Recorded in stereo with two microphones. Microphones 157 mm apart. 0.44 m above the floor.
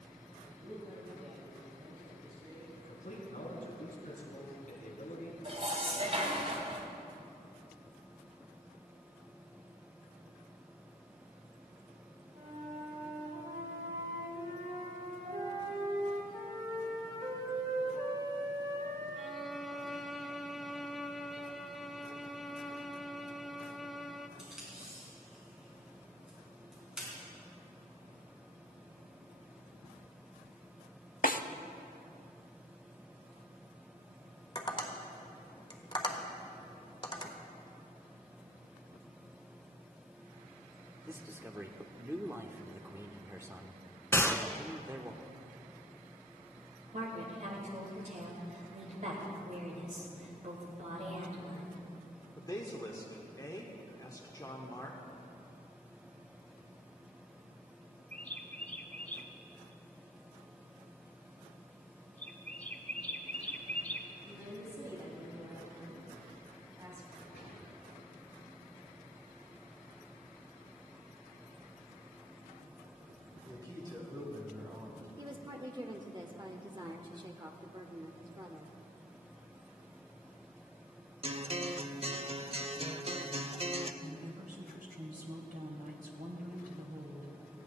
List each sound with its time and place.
0.5 s a man speaking: 45° right (ahead or behind), 3.5 m; by 2.6 s 25° right (ahead or behind), 3 m
2.8 s a man speaking: 55° left (ahead or behind), 3.5 m
5.5 s dishes clattering: 40° right (ahead or behind), 1.8 m
12.3 s a flute: 65° right (ahead or behind), 3.5 m
19.2 s a violin: centre (ahead or behind), 0.7 m
24.4 s tape being pulled: 5° right (ahead or behind), 5 m
31.2 s a snare drum: 60° left (ahead or behind), 0.6 m
34.5 s tapping: 30° left (ahead or behind), 1.4 m
41.1 s a man speaking: 15° right (ahead or behind), 0.8 m
44.1 s a gunshot: 15° left (ahead or behind), 0.8 m
46.9 s a woman speaking: 50° right (ahead or behind), 1.9 m
52.4 s a man speaking: 25° left (ahead or behind), 1.2 m
58.1 s a bird: 10° left (ahead or behind), 0.8 m
64.2 s a woman speaking: 25° right (ahead or behind), 2.5 m
67.3 s a gunshot: 80° left, 5 m
73.5 s a man speaking: 25° right (ahead or behind), 2.5 m
75.2 s a woman speaking: 25° right (ahead or behind), 0.8 m
81.2 s a guitar: 40° right (ahead or behind), 0.6 m
84.0 s a woman speaking: 65° right (ahead or behind), 2.0 m